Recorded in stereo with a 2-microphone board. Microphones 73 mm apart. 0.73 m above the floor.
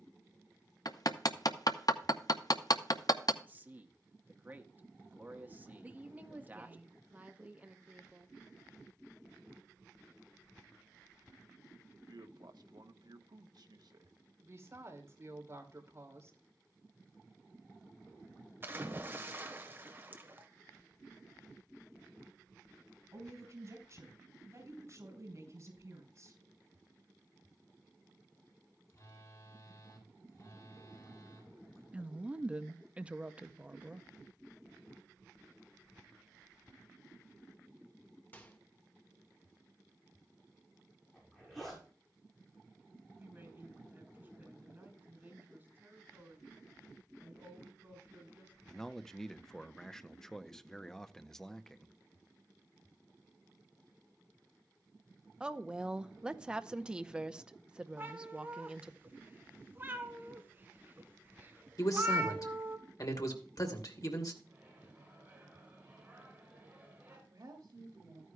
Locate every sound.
0.8 s hammering: 60° left (ahead or behind), 0.7 m
3.4 s a man speaking: 25° right (ahead or behind), 1.1 m
5.8 s a woman speaking: 25° right (ahead or behind), 0.8 m
12.1 s a man speaking: 70° right (ahead or behind), 1.0 m
14.4 s a woman speaking: 40° right (ahead or behind), 3 m
18.6 s a splash: 30° right (ahead or behind), 1.2 m
23.1 s a woman speaking: 40° right (ahead or behind), 5.5 m
28.9 s a phone buzzing: 55° left (ahead or behind), 4.5 m
31.9 s a woman speaking: 20° right (ahead or behind), 0.6 m
38.3 s a microwave: 25° left (ahead or behind), 1.7 m
41.1 s a zipper: 5° left (ahead or behind), 6.5 m
43.2 s a woman speaking: 25° right (ahead or behind), 8.5 m
48.6 s a man speaking: 5° left (ahead or behind), 0.6 m
55.4 s a woman speaking: 15° right (ahead or behind), 0.6 m
58.0 s a cat meowing: 30° right (ahead or behind), 1.3 m
61.8 s a man speaking: 55° left (ahead or behind), 2.5 m
64.4 s a microwave: 20° right (ahead or behind), 5.5 m
67.3 s a woman speaking: 65° right (ahead or behind), 1.8 m